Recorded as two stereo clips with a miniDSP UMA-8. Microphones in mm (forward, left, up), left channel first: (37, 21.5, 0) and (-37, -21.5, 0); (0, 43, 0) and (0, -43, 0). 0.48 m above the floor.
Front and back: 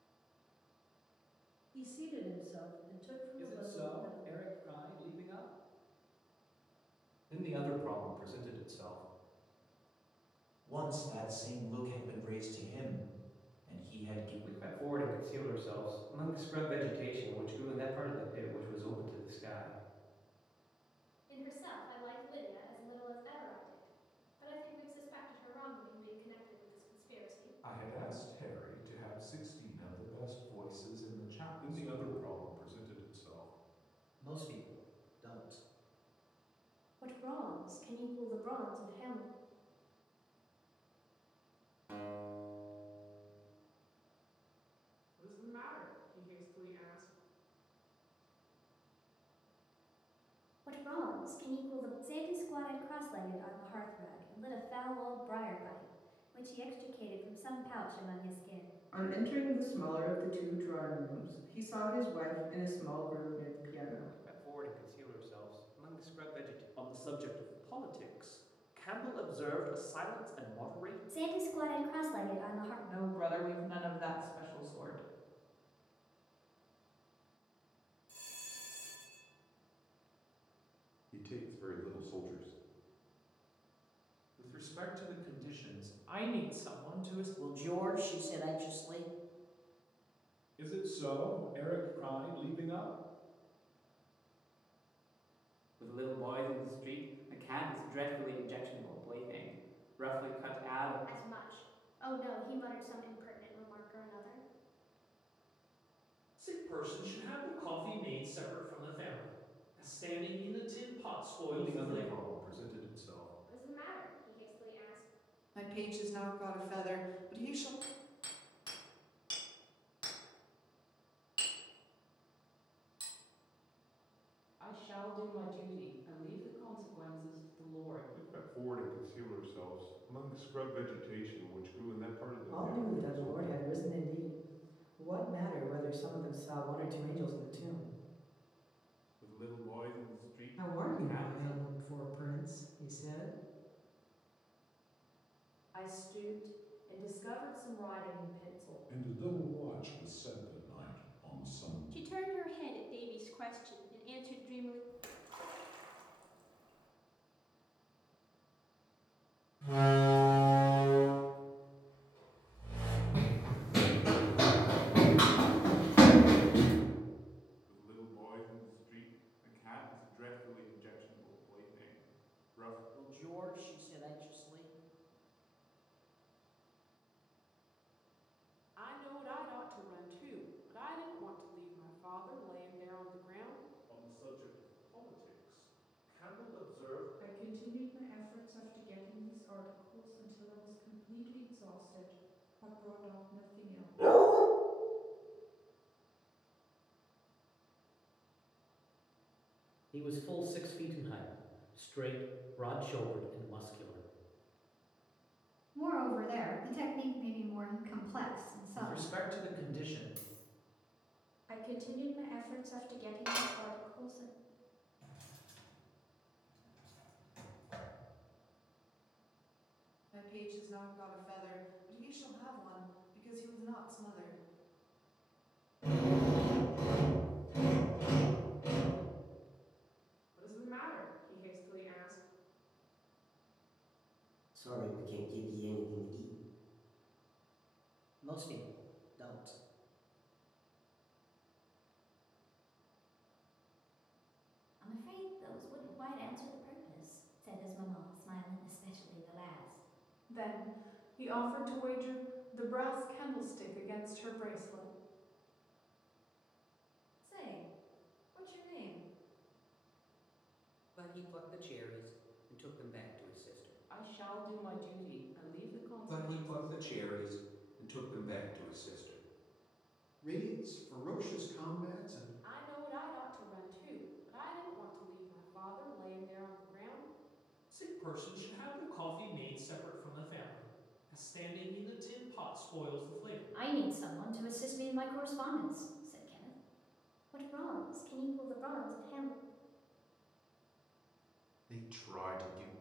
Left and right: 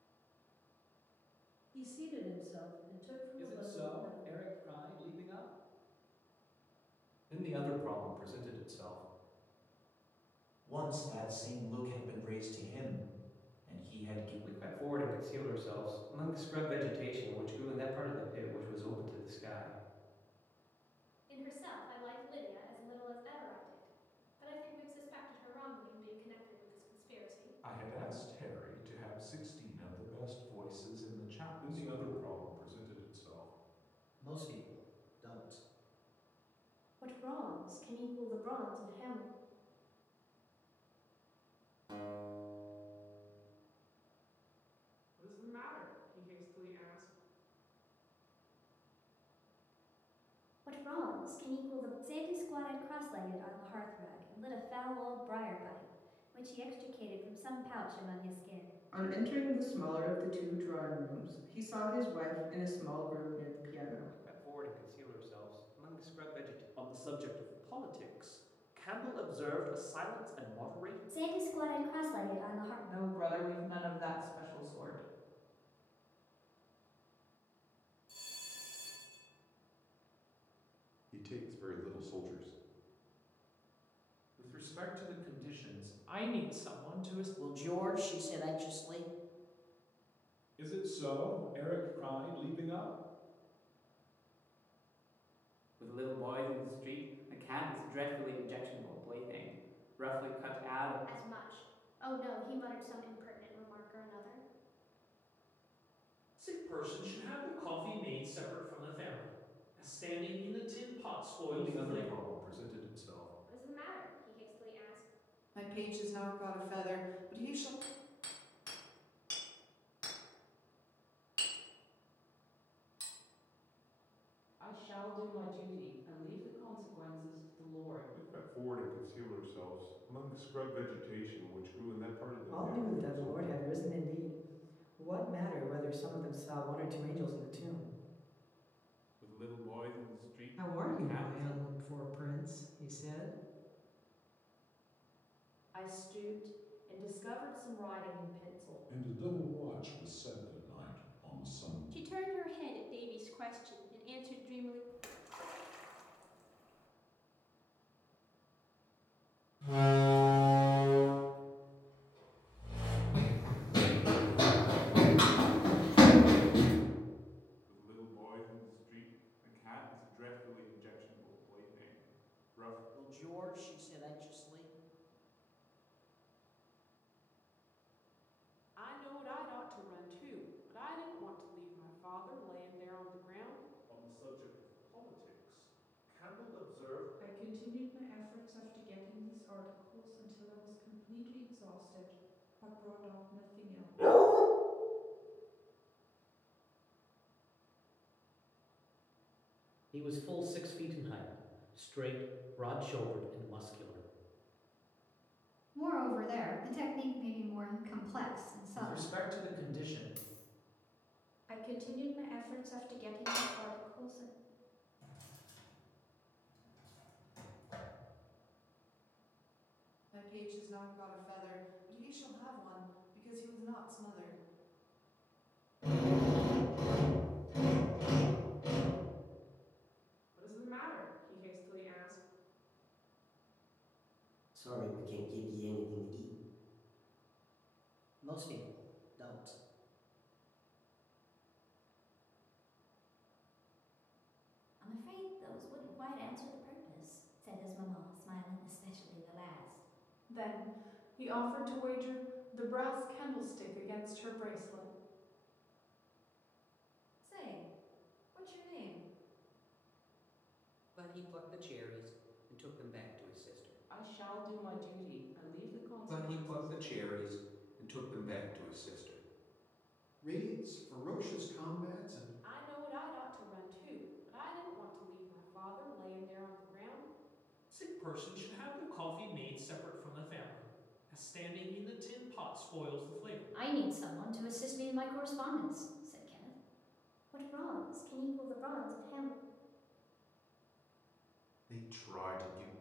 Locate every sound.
1.7 s a woman speaking: 170° right, 1.3 m; by 4.3 s 115° left, 2.5 m
3.4 s a man speaking: 140° right, 0.9 m
7.3 s a man speaking: straight behind, 1.7 m
10.7 s a man speaking: 160° left, 2.0 m
14.4 s a man speaking: 175° right, 1.2 m
21.3 s a woman speaking: 70° left, 1.9 m
27.6 s a man speaking: 15° left, 1.2 m
31.6 s a man speaking: 85° right, 1.3 m
34.2 s a man speaking: 150° left, 1.8 m
37.0 s a woman speaking: 155° right, 1.5 m
41.9 s a guitar: 90° right, 1.5 m
45.2 s a woman speaking: 165° right, 1.6 m
50.7 s a woman speaking: 160° right, 1.4 m
52.0 s a woman speaking: 20° right, 1.0 m
58.9 s a woman speaking: 5° right, 1.4 m
64.1 s a man speaking: 140° left, 0.7 m
66.8 s a man speaking: 25° right, 0.7 m
71.1 s a woman speaking: 120° left, 1.5 m
72.8 s a woman speaking: 135° left, 1.8 m
78.1 s a bell: 100° left, 2.0 m
81.1 s a man speaking: 5° left, 0.7 m
84.4 s a man speaking: 145° right, 1.0 m
86.1 s a woman speaking: 155° right, 0.8 m
87.4 s a man speaking: 175° right, 0.8 m
90.6 s a man speaking: 175° right, 1.1 m
95.8 s a man speaking: 130° right, 0.9 m
101.1 s a woman speaking: 55° left, 1.0 m
106.4 s a man speaking: 165° right, 1.3 m
111.5 s a man speaking: 175° left, 1.6 m
113.5 s a woman speaking: 15° left, 0.9 m
115.5 s a woman speaking: 115° left, 1.1 m
117.8 s hammering: 50° left, 1.9 m
124.6 s a woman speaking: 115° left, 0.9 m
128.1 s a man speaking: 140° left, 1.4 m
132.5 s a man speaking: 175° right, 1.4 m
139.2 s a man speaking: 5° left, 0.9 m
140.6 s a woman speaking: 10° left, 1.2 m
145.7 s a woman speaking: 25° left, 1.6 m
148.9 s a man speaking: 85° left, 1.7 m
151.9 s a woman speaking: 25° right, 0.7 m
154.9 s a splash: 175° right, 0.7 m
159.6 s a door slam: 95° left, 1.5 m
163.1 s running footsteps: 155° left, 0.7 m; by 166.7 s 95° left, 3.5 m
167.7 s a man speaking: 75° left, 1.1 m
172.9 s a man speaking: 175° left, 0.7 m
178.8 s a woman speaking: 155° left, 0.8 m
183.9 s a man speaking: 95° left, 1.9 m
187.2 s a woman speaking: 150° right, 1.2 m
194.0 s a dog barking: 165° left, 1.8 m
199.9 s a man speaking: 20° right, 0.9 m
205.8 s a woman speaking: 170° left, 1.2 m
208.8 s a man speaking: 95° left, 1.1 m
210.2 s a dropped coin: 175° left, 1.3 m
211.5 s a woman speaking: 165° left, 1.3 m
213.3 s dishes clattering: 135° left, 1.1 m
215.0 s a drawer: 130° left, 1.4 m
220.1 s a woman speaking: 105° left, 1.8 m
225.8 s a drill: 75° left, 1.6 m
230.4 s a woman speaking: 60° left, 1.3 m
234.6 s a man speaking: 170° right, 1.2 m
238.2 s a man speaking: 115° right, 0.7 m
244.8 s a woman speaking: 155° left, 1.2 m
250.3 s a woman speaking: 80° left, 1.4 m
257.2 s a woman speaking: 55° left, 2.0 m
261.0 s a man speaking: 20° right, 0.8 m
263.9 s a woman speaking: 80° left, 0.8 m
266.1 s a man speaking: 25° left, 1.4 m
270.2 s a man speaking: 75° left, 0.8 m
272.4 s a woman speaking: 170° right, 1.6 m
277.7 s a man speaking: 20° left, 1.3 m
283.5 s a woman speaking: 160° right, 1.0 m
287.3 s a woman speaking: 95° left, 1.1 m
291.7 s a man speaking: 140° left, 0.8 m